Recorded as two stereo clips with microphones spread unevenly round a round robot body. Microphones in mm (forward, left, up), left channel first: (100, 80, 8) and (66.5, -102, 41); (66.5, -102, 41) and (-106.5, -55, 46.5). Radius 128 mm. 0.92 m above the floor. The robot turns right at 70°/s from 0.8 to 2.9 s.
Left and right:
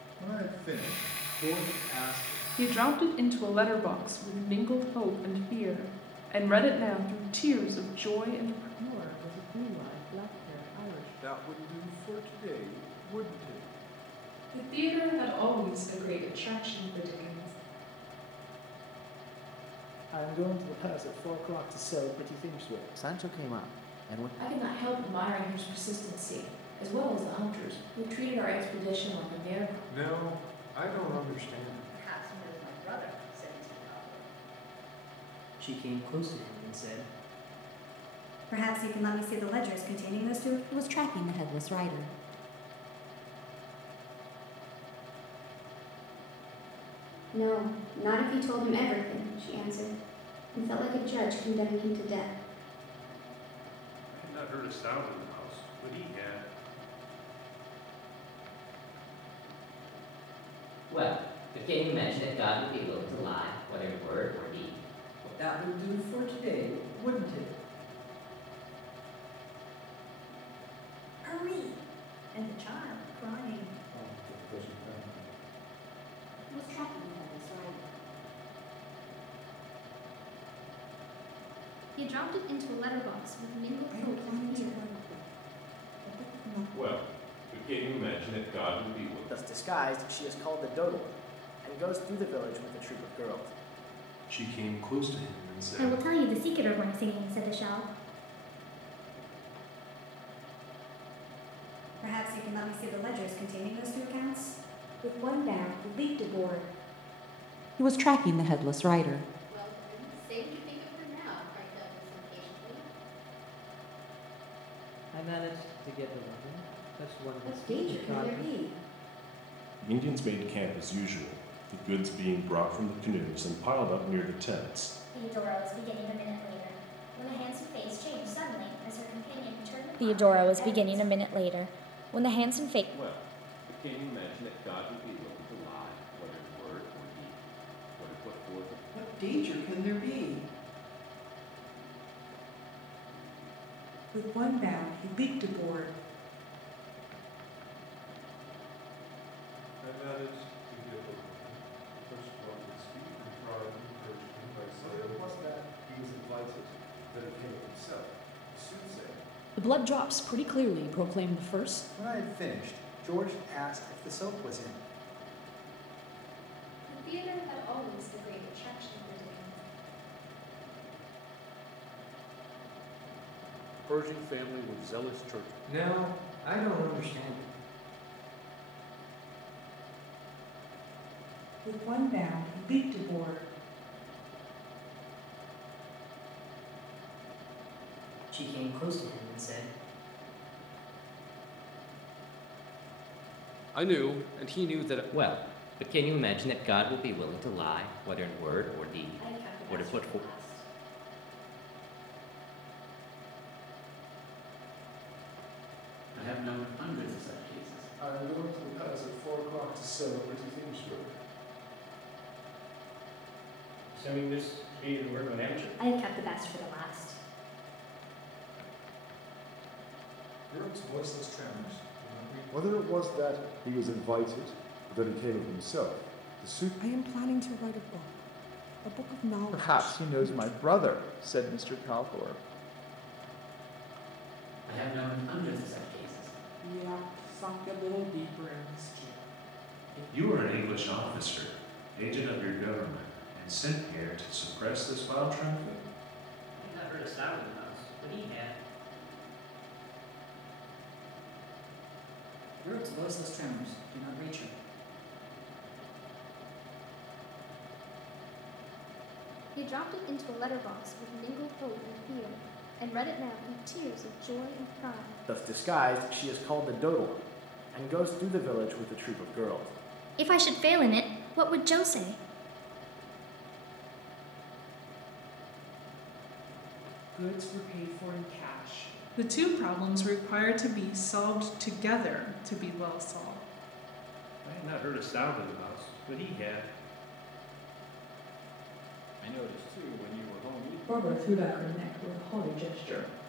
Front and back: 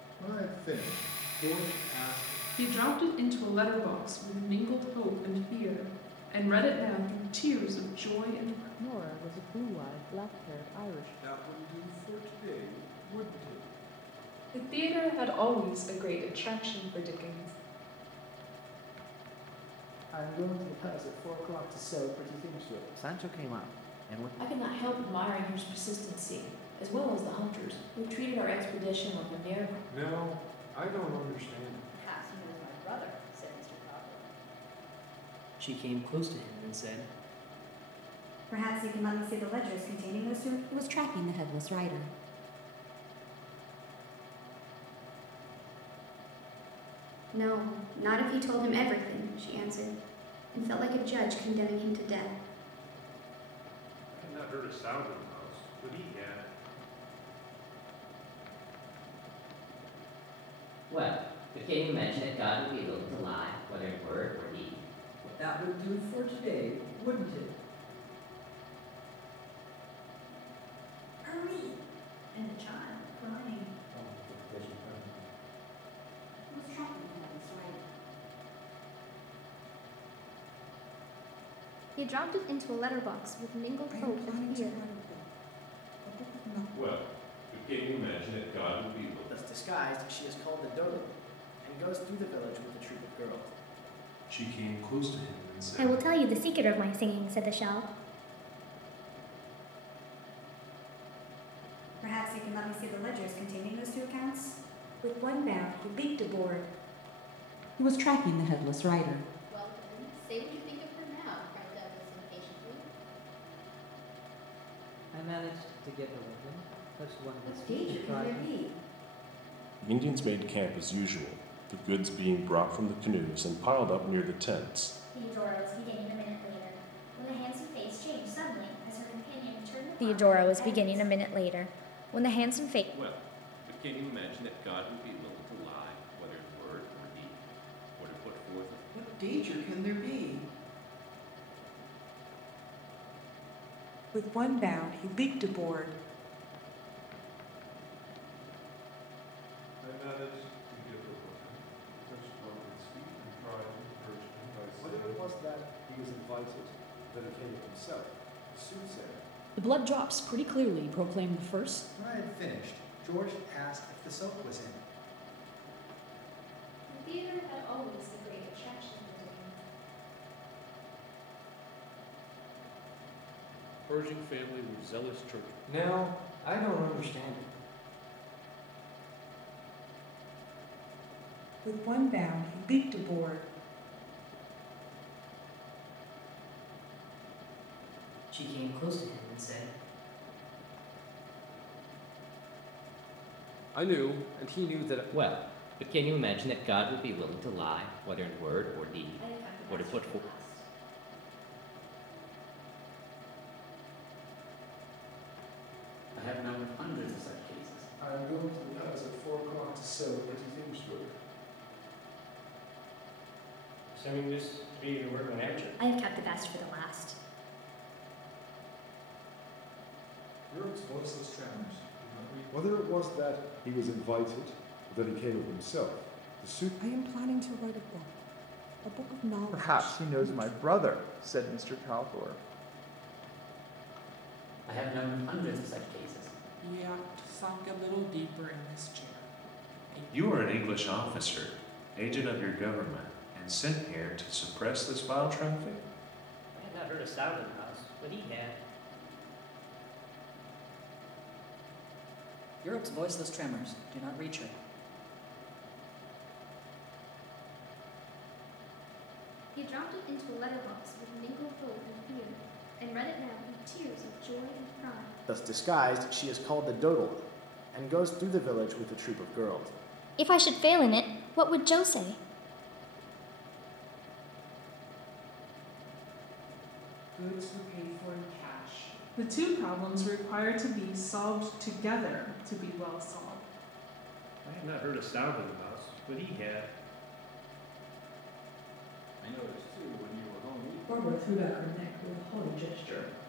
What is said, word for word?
When I had finished, Dorothy asked, He dropped it into a letterbox with mingled hope and fear, and read it now through tears of joy and pride. Nora was a blue-eyed, black-haired Irish. That would do for today, wouldn't it? The theater had always a great attraction for Dickens. I'm going to the house at four o'clock to sell pretty things to it. Sancho came up, and with I could not help admiring his persistency, as well as the hunters, who treated our expedition like a miracle. No, I don't understand. Perhaps he knows my brother, said Mister Cobble. She came close to him and said, Perhaps you can let me see the ledgers containing those two? He was tracking the headless rider. No, not if he told him everything, she answered, and felt like a judge condemning him to death. I had not heard a sound in the house, but he had. Well, if King mentioned that God would be willing to lie, whether in word or deed. Well, that would do for today, wouldn't it? Hurry! And the child, crying. Oh, the prison crying. He was tracking the headless rider. He dropped it into a letterbox with mingled hope and fear. Well, the king imagined that God would be with. Thus disguised, she is called the Dodo, and goes through the village with a troop of girls. She came close to him and said, I will tell you the secret of my singing, said the shell. Perhaps you can let me see the ledgers containing those two accounts? With one bound, he leaped aboard. He was tracking the headless rider. Well then, say what you think of her now, cried Douglas impatiently. I managed to get her with him. That's one of the What danger can there be? The Indians made camp as usual, the goods being brought from the canoes and piled up near the tents. Theodora was beginning a minute later, when the handsome face changed suddenly as her companion turned. Theodora was beginning a minute later, when the handsome face. Well, the king imagined that God would be willing to lie, whether in word or deed, whether put forth. What danger can there be? With one bound, he leaped aboard. I managed to get the touched on his feet and tried in person by saying. But it was that he was invited, that it came himself. The soothsayer. The blood drops pretty clearly proclaimed the first. When I had finished, George asked if the soap was in. The theater had always a great attraction for Dickens. Pershing family were zealous churchmen. No, I don't understand it. With one bound, he leaped aboard. She came close to him and said, I knew, and he knew that it... Well, but can you imagine that God would be willing to lie, whether in word or deed, or to put forth? I have known hundreds of such cases. I am going to the palace at four o'clock to sell pretty things to it. Assuming this to be the word of an amateur. I have kept the best for the last. Words voiceless tremors. Whether it was that he was invited, or that he came of himself, the suit. I am planning to write a book. A book of knowledge. Perhaps he knows my brother, said Mister Calthorpe. I have known hundreds of such cases. Yacht sunk a little deeper in his chair. You are an English officer, agent of your government, and sent here to suppress this vile traffic? I had not heard a sound in the house, but he had. Europe's voiceless tremors do not reach her. He dropped it into a letterbox with mingled hope and fear, and read it now in tears of joy and pride. Thus disguised, she is called the Dodel, and goes through the village with a troop of girls. If I should fail in it, what would Joe say? Goods were paid for in cash. The two problems required to be solved together to be well solved. I had not heard a sound in the house, but he had. I noticed too when you were home. Barbara threw back her neck with a haughty gesture.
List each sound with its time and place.
0.2 s a man speaking: 80° right, 3.5 m; by 2.5 s 35° left, 3.5 m
2.6 s a woman speaking: 25° right, 1.5 m; by 8.7 s straight ahead, 1.5 m
8.8 s a woman speaking: 85° right, 0.8 m
11.2 s a man speaking: 5° left, 1.4 m
14.5 s a woman speaking: 100° right, 4 m
20.1 s a man speaking: 50° left, 0.9 m
23.0 s a man speaking: 60° left, 0.6 m
24.4 s a woman speaking: 65° right, 2.5 m
29.9 s a man speaking: 75° left, 2 m
31.9 s a woman speaking: 65° right, 1.7 m
35.6 s a man speaking: 150° right, 1.0 m
38.5 s a woman speaking: 80° left, 1.1 m
40.7 s a woman speaking: 120° left, 0.7 m
47.3 s a woman speaking: 145° left, 1.4 m
54.1 s a man speaking: 80° left, 1.9 m
60.9 s a man speaking: 90° left, 2.5 m
65.4 s a man speaking: 40° left, 5.5 m
71.2 s a woman speaking: 15° right, 4.5 m
73.9 s a man speaking: 35° left, 5 m
76.5 s a woman speaking: 30° left, 3 m
82.0 s a woman speaking: 120° right, 1.2 m
83.9 s a woman speaking: 45° right, 1.5 m
86.7 s a man speaking: 20° right, 4 m
89.3 s a man speaking: 10° left, 1.4 m
94.3 s a man speaking: straight ahead, 2.5 m
95.8 s a woman speaking: 150° right, 1.0 m
102.0 s a woman speaking: 50° right, 1.7 m
105.0 s a woman speaking: 170° right, 1.3 m
107.8 s a woman speaking: 5° right, 0.6 m
109.5 s a woman speaking: 60° right, 4 m
115.1 s a man speaking: 100° left, 0.7 m
117.5 s a woman speaking: 35° right, 1.4 m
119.8 s a man speaking: 155° right, 0.8 m
125.1 s a woman speaking: 25° left, 5 m
130.0 s a woman speaking: 35° right, 0.5 m
132.9 s a man speaking: 155° left, 1.0 m
138.9 s a woman speaking: 125° left, 1.8 m
144.1 s a woman speaking: 105° right, 1.5 m
149.8 s a man speaking: 85° left, 2.5 m
154.8 s a man speaking: 75° right, 2 m
159.6 s a woman speaking: 115° left, 0.5 m
162.0 s a man speaking: 20° right, 1.9 m
166.9 s a woman speaking: 45° left, 3.5 m
173.9 s a man speaking: 25° right, 1.1 m
175.7 s a man speaking: 70° right, 3 m
181.7 s a woman speaking: 160° right, 1.4 m
188.3 s a man speaking: 20° right, 4.5 m
193.8 s a man speaking: 25° left, 0.7 m
195.1 s a man speaking: 110° left, 0.7 m
199.2 s a woman speaking: 95° left, 2 m
206.1 s a man speaking: 80° right, 4 m
208.0 s a man speaking: 40° right, 4.5 m
213.9 s a man speaking: 55° right, 5.5 m
215.8 s a woman speaking: 165° left, 1.2 m
220.5 s a man speaking: 65° left, 2.5 m
222.5 s a man speaking: 30° right, 0.9 m
226.8 s a woman speaking: 115° left, 0.5 m
229.5 s a woman speaking: 100° left, 0.6 m
234.7 s a man speaking: 90° right, 3 m
236.6 s a woman speaking: straight behind, 1.1 m
240.1 s a man speaking: 105° right, 1.8 m
246.6 s a man speaking: 125° right, 1.9 m
252.6 s a man speaking: 105° right, 2 m
259.6 s a woman speaking: 10° left, 1.3 m
265.3 s a man speaking: 170° left, 0.9 m
270.2 s a woman speaking: 75° right, 0.6 m
277.1 s a woman speaking: 45° left, 1.1 m
279.2 s a woman speaking: 65° left, 1.2 m
284.4 s a man speaking: 120° left, 1.1 m
289.2 s a man speaking: 55° left, 1.7 m
290.9 s a woman speaking: 25° right, 4 m